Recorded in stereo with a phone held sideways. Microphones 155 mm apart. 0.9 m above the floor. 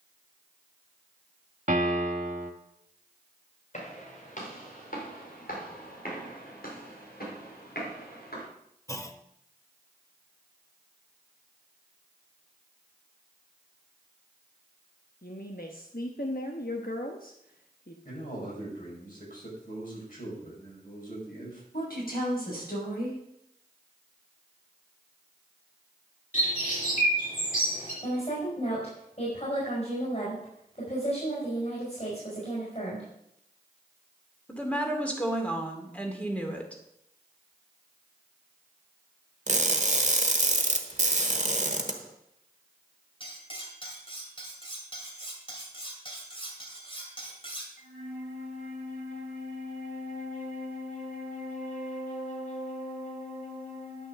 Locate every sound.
1.7 s a piano: 55° right (ahead or behind), 1.5 m
3.7 s footsteps: 50° left (ahead or behind), 4.5 m; by 8.5 s 85° left, 8 m
8.9 s a clunk: 20° left (ahead or behind), 0.6 m
15.2 s a woman speaking: 70° left (ahead or behind), 0.9 m
18.1 s a man speaking: 65° left (ahead or behind), 5.5 m
21.7 s a woman speaking: 75° left (ahead or behind), 6.5 m
26.3 s a bird: 55° left (ahead or behind), 5.5 m
28.0 s a woman speaking: 45° left (ahead or behind), 5 m
34.5 s a woman speaking: 10° left (ahead or behind), 2 m
39.5 s crushing: 50° right (ahead or behind), 1.1 m
43.2 s cutlery clinking: 35° left (ahead or behind), 2.5 m
47.8 s a flute: 60° left (ahead or behind), 2.5 m